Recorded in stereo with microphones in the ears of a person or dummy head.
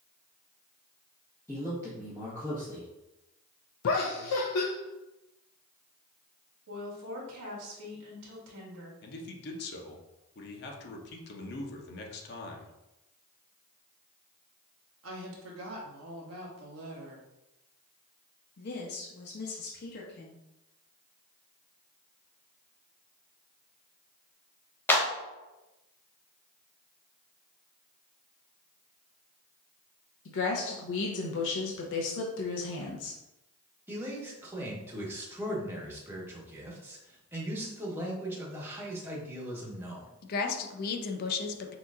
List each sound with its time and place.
1.5 s a man speaking: 15° left (ahead or behind), 1.4 m
3.8 s laughter: 75° left (ahead or behind), 0.6 m
6.7 s a woman speaking: 80° right, 1.8 m
9.0 s a man speaking: 55° left (ahead or behind), 0.9 m
15.0 s a woman speaking: 70° right (ahead or behind), 1.3 m
18.6 s a woman speaking: 55° left (ahead or behind), 0.8 m
24.9 s a clap: 10° left (ahead or behind), 1.0 m
30.2 s a woman speaking: 75° left (ahead or behind), 0.8 m
33.9 s a man speaking: 15° right (ahead or behind), 1.3 m
40.2 s a woman speaking: 55° left (ahead or behind), 0.7 m